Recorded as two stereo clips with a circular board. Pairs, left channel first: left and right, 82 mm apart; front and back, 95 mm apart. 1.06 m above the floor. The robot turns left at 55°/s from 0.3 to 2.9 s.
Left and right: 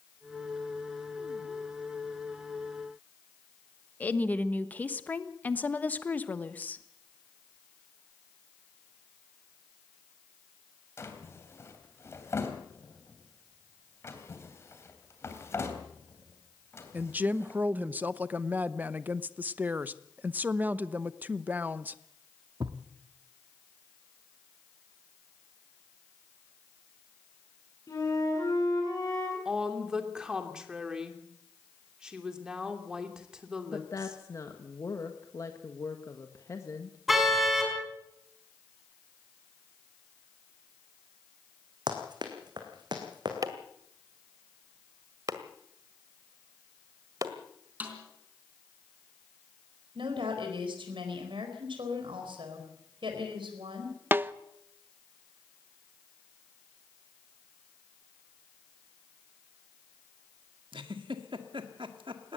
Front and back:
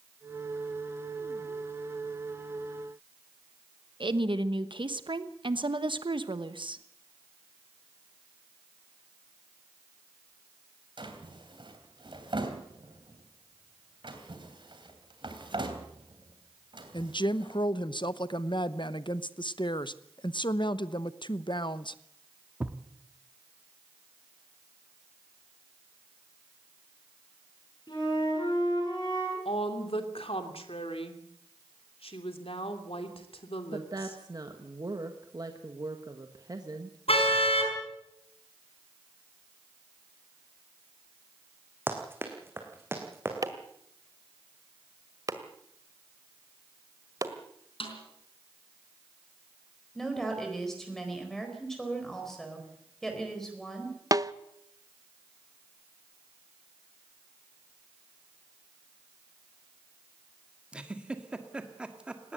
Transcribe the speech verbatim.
It needed a new case spring, and some of the screws were loose. And Jim hurled himself like a madman against the stairs and surmounted them with two bounds. On the contrary, she was now white to the lips. But that's not work like the work of a peasant. No doubt it is to many American children also, yet it is one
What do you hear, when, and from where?
4.0 s a woman speaking: 155° left, 1.1 m
11.0 s a drawer: 145° left, 3 m
16.9 s a woman speaking: 20° right, 0.8 m
22.6 s a thud: 105° right, 0.8 m
27.9 s a flute: 40° left, 9 m
29.4 s a woman speaking: 10° right, 2.5 m
33.7 s a woman speaking: 135° left, 1.5 m
37.1 s a car horn: 5° right, 5 m
41.9 s running footsteps: 110° right, 3 m; by 43.3 s 115° right, 4 m
43.4 s chopping: 130° right, 1.7 m
47.8 s a snare drum: 20° right, 4 m
50.0 s a woman speaking: 85° right, 4 m
54.1 s a snare drum: 145° right, 0.5 m
60.7 s a giggle: 100° right, 1.6 m